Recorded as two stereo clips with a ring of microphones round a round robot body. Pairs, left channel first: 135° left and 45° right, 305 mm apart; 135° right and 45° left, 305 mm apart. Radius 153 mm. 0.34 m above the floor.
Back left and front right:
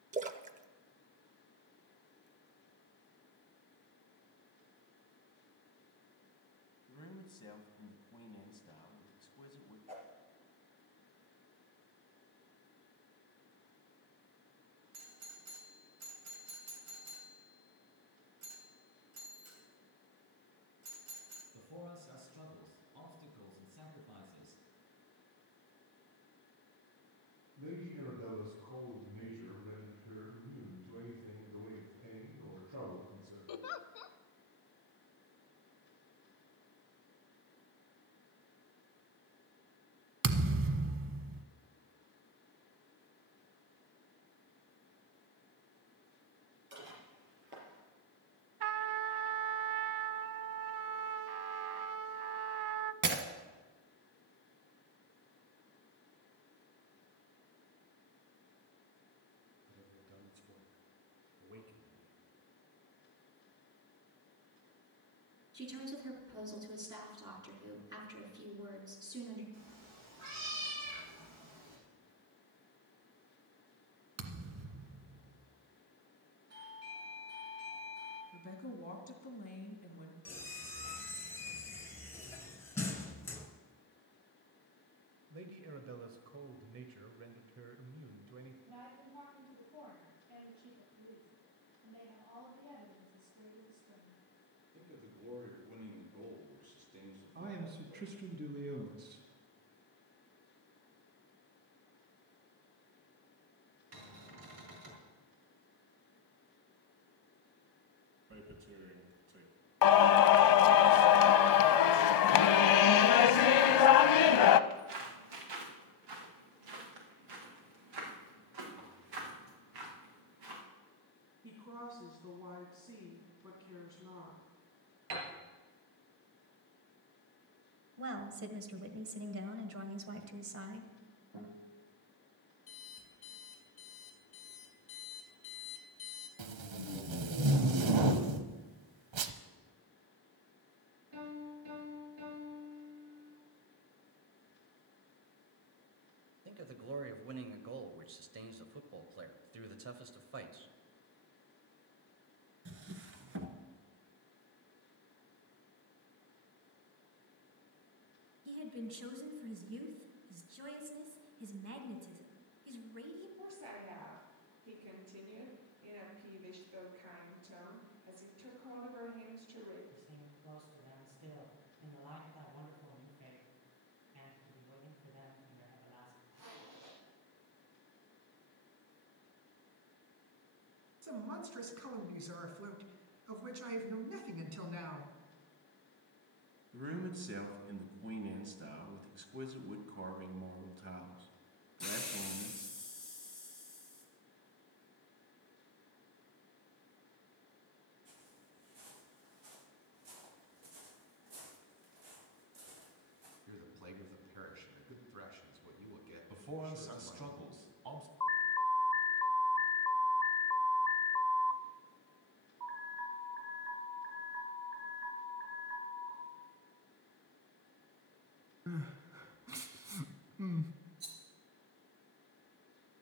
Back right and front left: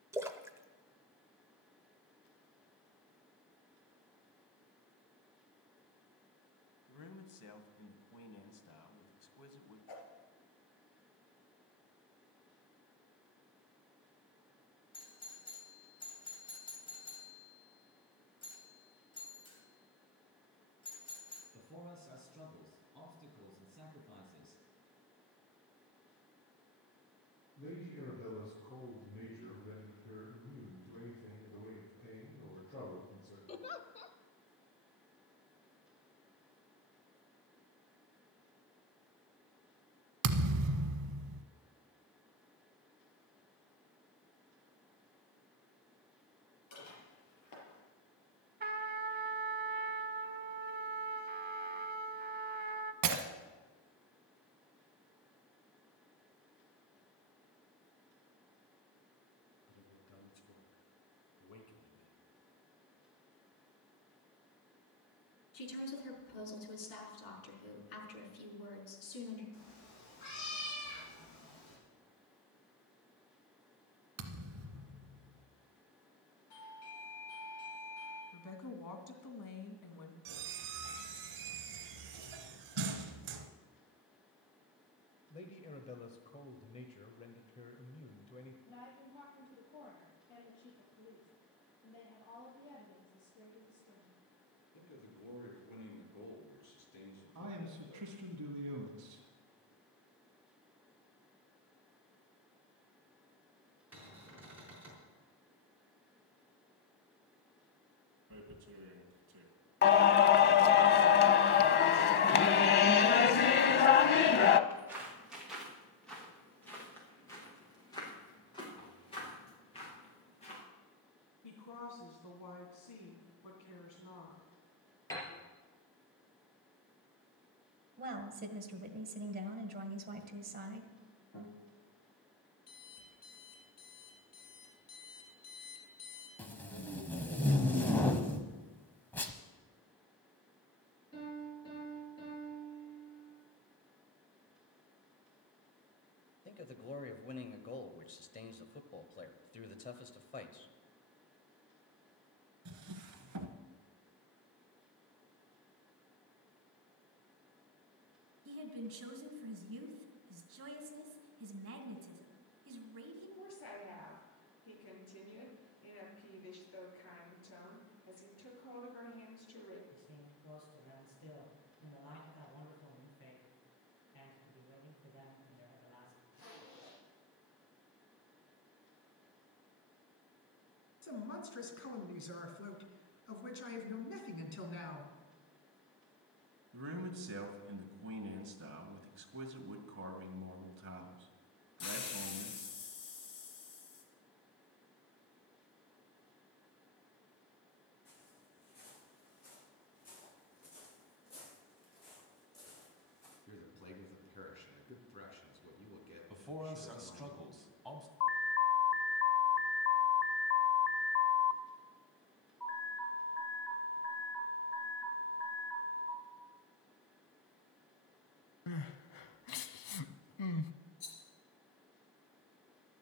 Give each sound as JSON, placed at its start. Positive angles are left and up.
{"t": 0.1, "sound": "a splash", "azimuth_deg": -25, "distance_m": 0.7}
{"t": 6.9, "sound": "a man speaking", "azimuth_deg": -150, "distance_m": 1.9}
{"t": 9.9, "sound": "a whoosh", "azimuth_deg": -115, "distance_m": 3.0}
{"t": 14.9, "sound": "a doorbell", "azimuth_deg": -65, "distance_m": 3.0}
{"t": 21.5, "sound": "a man speaking", "azimuth_deg": -50, "distance_m": 6.5}
{"t": 27.6, "sound": "a man speaking", "azimuth_deg": -75, "distance_m": 7.5}
{"t": 33.5, "sound": "a giggle", "azimuth_deg": 155, "distance_m": 0.7}
{"t": 40.2, "sound": "a thud", "azimuth_deg": 10, "distance_m": 0.8}
{"t": 46.7, "sound": "dishes clattering", "azimuth_deg": -100, "distance_m": 5.0}
{"t": 48.6, "sound": "a trumpet", "azimuth_deg": -15, "distance_m": 0.5}
{"t": 53.0, "sound": "breaking glass", "azimuth_deg": 10, "distance_m": 1.4}
{"t": 59.7, "sound": "a man speaking", "azimuth_deg": -100, "distance_m": 4.0}
{"t": 65.5, "sound": "a woman speaking", "azimuth_deg": -120, "distance_m": 5.0}
{"t": 69.5, "sound": "a cat meowing", "azimuth_deg": -100, "distance_m": 7.0}
{"t": 74.2, "sound": "a thud", "azimuth_deg": 0, "distance_m": 1.7}
{"t": 76.5, "sound": "a doorbell", "azimuth_deg": -100, "distance_m": 4.5}
{"t": 78.3, "sound": "a woman speaking", "azimuth_deg": -160, "distance_m": 2.5}
{"t": 80.2, "sound": "a squeak", "azimuth_deg": 55, "distance_m": 1.7}
{"t": 85.3, "sound": "a man speaking", "azimuth_deg": -75, "distance_m": 1.2}
{"t": 88.7, "sound": "a woman speaking", "azimuth_deg": -80, "distance_m": 7.5}
{"t": 94.7, "sound": "a man speaking", "azimuth_deg": -110, "distance_m": 5.5}
{"t": 97.3, "sound": "a man speaking", "azimuth_deg": 10, "distance_m": 2.0}
{"t": 103.9, "sound": "a cupboard door", "azimuth_deg": -40, "distance_m": 4.5}
{"t": 108.3, "sound": "tearing paper", "azimuth_deg": 0, "distance_m": 2.5}
{"t": 109.8, "sound": "singing", "azimuth_deg": 165, "distance_m": 0.6}
{"t": 114.7, "sound": "footsteps", "azimuth_deg": -40, "distance_m": 3.5}
{"t": 121.4, "sound": "a woman speaking", "azimuth_deg": -125, "distance_m": 3.0}
{"t": 125.1, "sound": "a piano", "azimuth_deg": -55, "distance_m": 4.0}
{"t": 128.0, "sound": "a woman speaking", "azimuth_deg": -10, "distance_m": 1.7}
{"t": 131.3, "sound": "a guitar", "azimuth_deg": -75, "distance_m": 8.5}
{"t": 132.7, "sound": "an alarm clock", "azimuth_deg": -175, "distance_m": 3.5}
{"t": 136.4, "sound": "tape being pulled", "azimuth_deg": -50, "distance_m": 1.1}
{"t": 141.1, "sound": "a piano", "azimuth_deg": -60, "distance_m": 6.5}
{"t": 146.4, "sound": "a man speaking", "azimuth_deg": -75, "distance_m": 1.3}
{"t": 152.7, "sound": "a drawer", "azimuth_deg": 5, "distance_m": 1.4}
{"t": 158.4, "sound": "a woman speaking", "azimuth_deg": 0, "distance_m": 2.5}
{"t": 163.4, "sound": "a woman speaking", "azimuth_deg": -90, "distance_m": 7.0}
{"t": 169.9, "sound": "a man speaking", "azimuth_deg": -85, "distance_m": 8.5}
{"t": 176.3, "sound": "a zipper", "azimuth_deg": -85, "distance_m": 8.0}
{"t": 181.0, "sound": "a man speaking", "azimuth_deg": -85, "distance_m": 3.0}
{"t": 186.7, "sound": "a man speaking", "azimuth_deg": 0, "distance_m": 2.5}
{"t": 191.8, "sound": "a hiss", "azimuth_deg": -135, "distance_m": 3.5}
{"t": 198.1, "sound": "footsteps", "azimuth_deg": -80, "distance_m": 9.0}
{"t": 203.5, "sound": "a man speaking", "azimuth_deg": -65, "distance_m": 3.0}
{"t": 206.3, "sound": "a man speaking", "azimuth_deg": -45, "distance_m": 2.5}
{"t": 208.2, "sound": "an alarm", "azimuth_deg": -150, "distance_m": 0.7}
{"t": 212.6, "sound": "an alarm", "azimuth_deg": -45, "distance_m": 4.5}
{"t": 218.7, "sound": "crying", "azimuth_deg": -125, "distance_m": 0.7}
{"t": 221.0, "sound": "a rattle", "azimuth_deg": -100, "distance_m": 4.5}